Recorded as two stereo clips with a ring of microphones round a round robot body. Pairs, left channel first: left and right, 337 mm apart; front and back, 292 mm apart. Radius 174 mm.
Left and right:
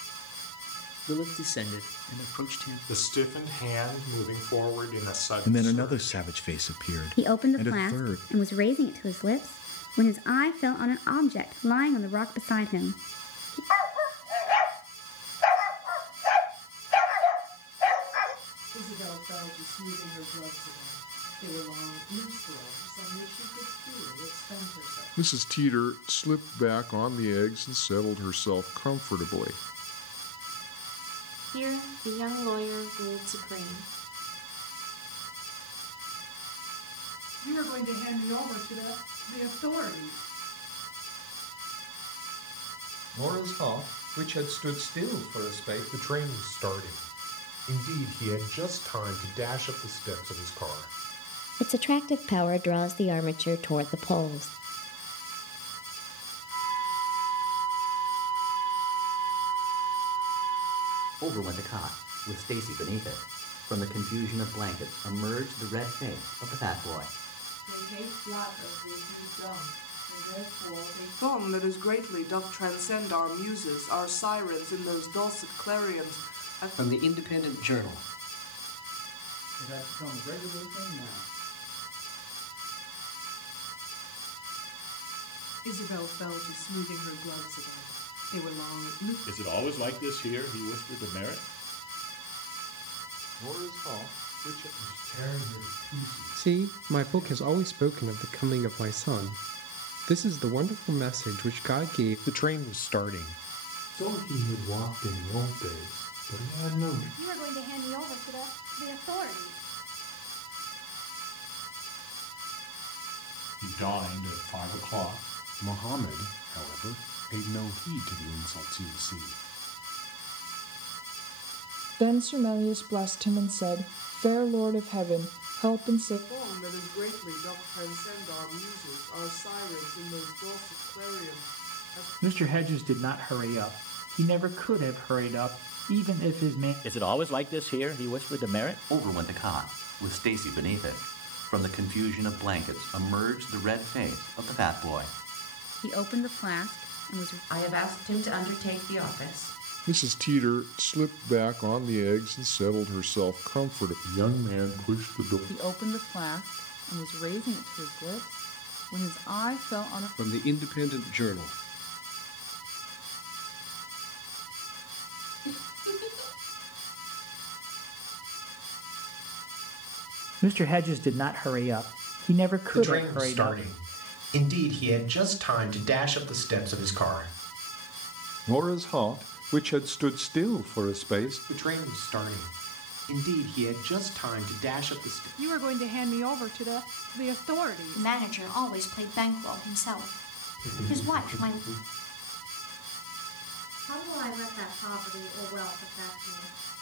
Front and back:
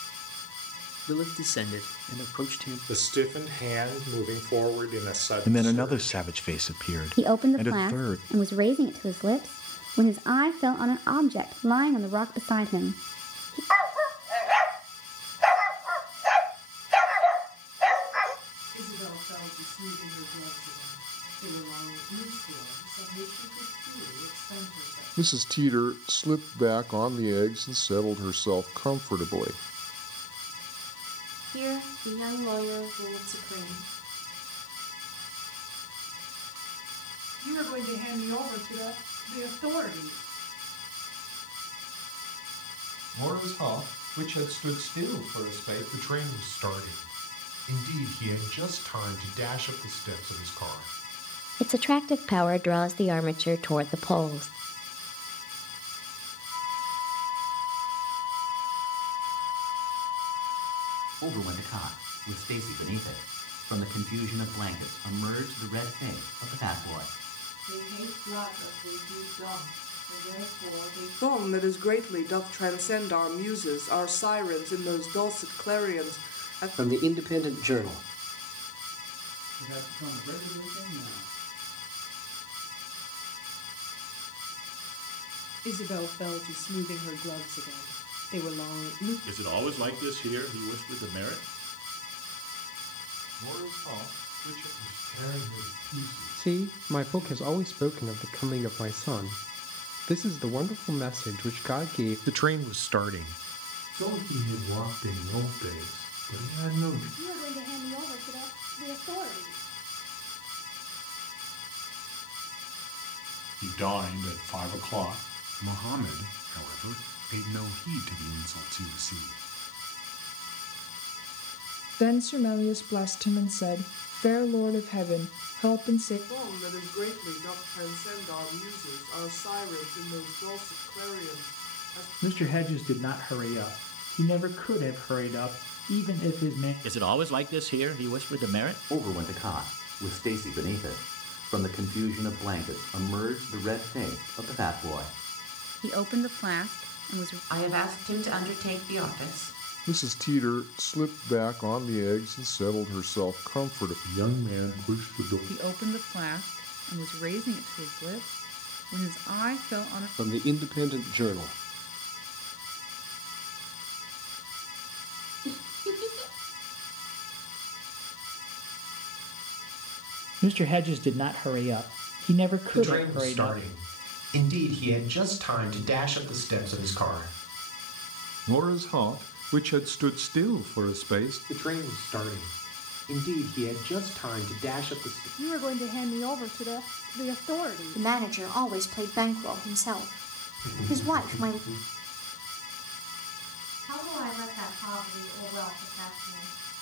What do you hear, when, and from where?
1.1 s a man speaking: 15° left, 1.1 m; by 2.8 s 95° left, 1.0 m
2.9 s a man speaking: 130° left, 2 m
5.5 s a man speaking: 85° left, 0.6 m
7.2 s a woman speaking: 115° left, 0.5 m
13.7 s a dog barking: 90° left, 1.3 m
18.7 s a woman speaking: 170° right, 9.5 m
25.2 s a man speaking: 110° left, 0.5 m
31.5 s a woman speaking: 135° right, 2.5 m
37.4 s a woman speaking: 145° left, 5 m
43.1 s a man speaking: 150° right, 3 m
45.9 s a man speaking: 170° right, 2.5 m
51.6 s a woman speaking: 80° left, 0.6 m
56.5 s a flute: 50° right, 1.0 m
61.2 s a man speaking: 170° right, 2 m
67.7 s a woman speaking: 150° right, 8.5 m
71.2 s a woman speaking: 50° left, 1.9 m
76.8 s a man speaking: 100° left, 1.9 m
79.6 s a woman speaking: 175° right, 9 m
85.7 s a woman speaking: 60° left, 1.5 m
89.3 s a man speaking: 150° left, 1.9 m
93.4 s a man speaking: 170° right, 2.5 m
94.8 s a man speaking: 145° right, 9.5 m
96.4 s a man speaking: 95° right, 0.6 m
102.3 s a man speaking: 150° left, 0.7 m
103.9 s a man speaking: 160° left, 2.5 m
107.2 s a woman speaking: 110° right, 1.9 m
113.6 s a man speaking: 90° left, 4.5 m
115.6 s a man speaking: 165° left, 1.5 m
122.0 s a woman speaking: 25° right, 0.7 m
126.3 s a woman speaking: 35° left, 3 m
132.2 s a man speaking: 50° right, 1.1 m
136.8 s a man speaking: 175° left, 0.7 m
138.9 s a man speaking: 100° right, 1.7 m
145.8 s a woman speaking: 140° left, 0.7 m
147.5 s a woman speaking: 145° left, 3.5 m
149.9 s a man speaking: 65° right, 0.5 m
154.1 s a man speaking: 135° right, 1.2 m
155.5 s a woman speaking: 160° left, 0.9 m
160.2 s a man speaking: 115° left, 0.8 m
165.4 s a giggle: 110° left, 3 m
170.4 s a man speaking: 160° right, 0.8 m
172.7 s a man speaking: 140° right, 4 m
178.5 s a man speaking: straight behind, 0.9 m
181.5 s a man speaking: 85° right, 1.8 m
185.4 s a woman speaking: 75° right, 0.9 m
187.9 s a woman speaking: 100° left, 2 m
190.6 s laughter: 20° left, 2.5 m
193.9 s a woman speaking: 150° right, 7.5 m